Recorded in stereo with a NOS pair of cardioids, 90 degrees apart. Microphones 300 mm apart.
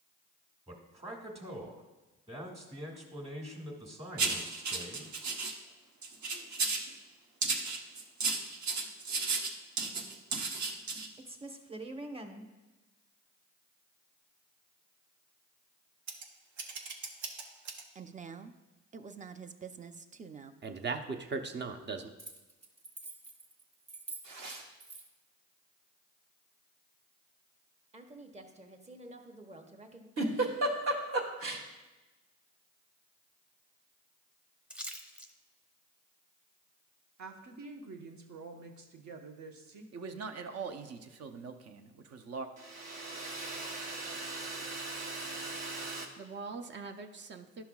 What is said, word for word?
But Krakatoa, that's the explanation that the scientists gave. It's Miss Flitty-Ringen. And now, it was not his business to know. And that which hurts not doesn't. Anthony Dexter had seen enough of the world to recognize... After the ingredients were all mixed together, there's secret... It was not at all easy to fill the milk can, which was large. The walls averaged some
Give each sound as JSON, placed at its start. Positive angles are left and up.
{"t": 0.7, "sound": "a man speaking", "azimuth_deg": -20, "distance_m": 1.8}
{"t": 4.2, "sound": "writing", "azimuth_deg": -70, "distance_m": 1.0}
{"t": 11.2, "sound": "a woman speaking", "azimuth_deg": -20, "distance_m": 1.1}
{"t": 16.1, "sound": "scissors", "azimuth_deg": -70, "distance_m": 1.0}
{"t": 17.9, "sound": "a woman speaking", "azimuth_deg": -25, "distance_m": 0.5}
{"t": 20.6, "sound": "a man speaking", "azimuth_deg": -35, "distance_m": 0.8}
{"t": 22.2, "sound": "keys jangling", "azimuth_deg": -20, "distance_m": 1.7}
{"t": 24.2, "sound": "tearing paper", "azimuth_deg": -70, "distance_m": 1.3}
{"t": 27.9, "sound": "a woman speaking", "azimuth_deg": -25, "distance_m": 1.0}
{"t": 30.2, "sound": "a giggle", "azimuth_deg": -45, "distance_m": 1.4}
{"t": 34.7, "sound": "a splash", "azimuth_deg": -5, "distance_m": 0.7}
{"t": 37.2, "sound": "a woman speaking", "azimuth_deg": -70, "distance_m": 1.2}
{"t": 39.9, "sound": "a man speaking", "azimuth_deg": -55, "distance_m": 0.8}
{"t": 42.6, "sound": "a hair dryer", "azimuth_deg": -60, "distance_m": 1.1}
{"t": 46.2, "sound": "a woman speaking", "azimuth_deg": -40, "distance_m": 0.6}